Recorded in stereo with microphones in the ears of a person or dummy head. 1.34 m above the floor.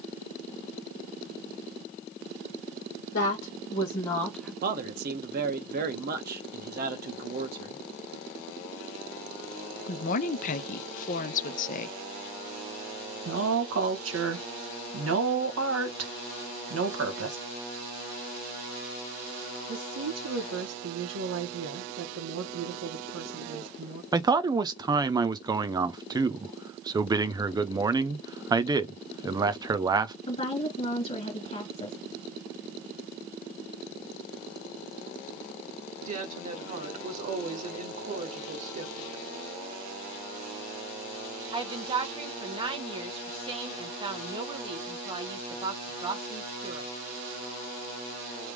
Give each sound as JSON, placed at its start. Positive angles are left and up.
{"t": 3.1, "sound": "a woman speaking", "side_deg": 45, "distance_m": 1.4}
{"t": 4.6, "sound": "a man speaking", "side_deg": -50, "distance_m": 1.3}
{"t": 9.9, "sound": "a woman speaking", "side_deg": 45, "distance_m": 0.8}
{"t": 13.2, "sound": "a woman speaking", "side_deg": -75, "distance_m": 1.6}
{"t": 19.7, "sound": "a woman speaking", "side_deg": -75, "distance_m": 1.4}
{"t": 24.1, "sound": "a man speaking", "side_deg": -20, "distance_m": 0.6}
{"t": 30.3, "sound": "a woman speaking", "side_deg": 40, "distance_m": 2.0}
{"t": 36.0, "sound": "a woman speaking", "side_deg": -40, "distance_m": 2.0}
{"t": 41.5, "sound": "a woman speaking", "side_deg": -25, "distance_m": 1.3}